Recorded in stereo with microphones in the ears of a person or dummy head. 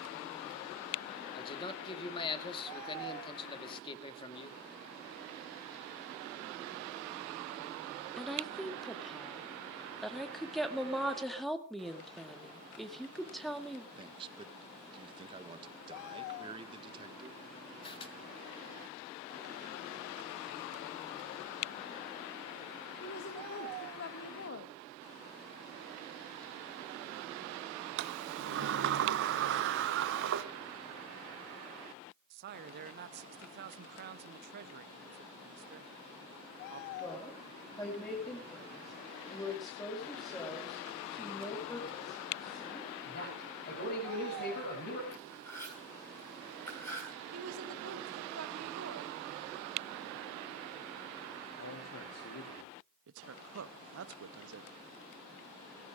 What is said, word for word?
I did not give you my address with any intention of escaping from you. And I think, Papa, that I could get Mama to help me in planning. If you could tell me... Thanks, but do you think I want to die? Queried the detective. Sire, there are not sixty thousand crowns in the treasury, answered the minister. Well, how you make inquiries, you will expose yourselves to no purpose. That, according to a newspaper of Newark. He was in the booth from New York. It's her cook. That's what does it.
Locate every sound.
1.3 s a man speaking: 25° left (ahead or behind), 2 m
8.2 s a woman speaking: centre (ahead or behind), 2.0 m
14.0 s a man speaking: 25° right (ahead or behind), 1.3 m
17.8 s a camera shutter: 25° left (ahead or behind), 1.5 m
23.0 s a woman speaking: 60° left (ahead or behind), 1.9 m
28.0 s a sliding door: 60° right (ahead or behind), 1.1 m
32.3 s a man speaking: 50° right (ahead or behind), 1.1 m
37.0 s a woman speaking: 15° left (ahead or behind), 6 m
43.0 s a man speaking: 55° left (ahead or behind), 8 m
45.1 s cutlery clinking: 15° left (ahead or behind), 5.5 m
47.3 s a woman speaking: 80° right, 2 m
51.6 s a man speaking: 75° left (ahead or behind), 2.5 m
53.1 s a woman speaking: 70° right (ahead or behind), 1.2 m